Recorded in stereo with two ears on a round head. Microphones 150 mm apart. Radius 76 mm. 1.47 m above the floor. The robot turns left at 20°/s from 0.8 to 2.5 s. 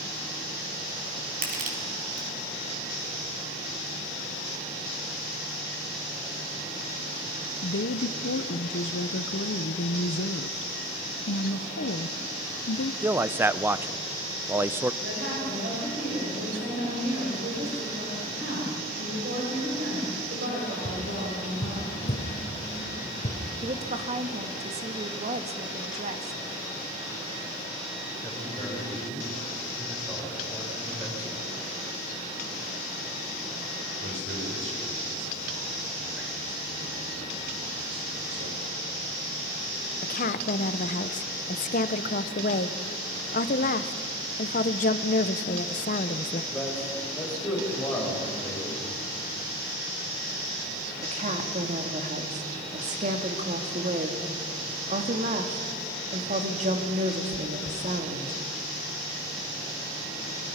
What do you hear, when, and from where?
1.4 s crushing: 55° right (ahead or behind), 5.5 m; by 2.3 s 40° right (ahead or behind), 5.5 m
7.6 s a woman speaking: 75° left (ahead or behind), 0.9 m
13.0 s a man speaking: 15° right (ahead or behind), 0.6 m
15.0 s a woman speaking: 65° right (ahead or behind), 7 m
20.9 s tapping: 35° left (ahead or behind), 5.5 m
23.6 s a woman speaking: 40° right (ahead or behind), 1.8 m
28.2 s a man speaking: 10° right (ahead or behind), 5.5 m
34.0 s a man speaking: 85° right, 7 m
40.0 s a woman speaking: 50° left (ahead or behind), 1.0 m
46.5 s a man speaking: 10° left (ahead or behind), 7.5 m
51.0 s a woman speaking: 45° right (ahead or behind), 2.5 m
57.3 s chewing: 10° right (ahead or behind), 2.5 m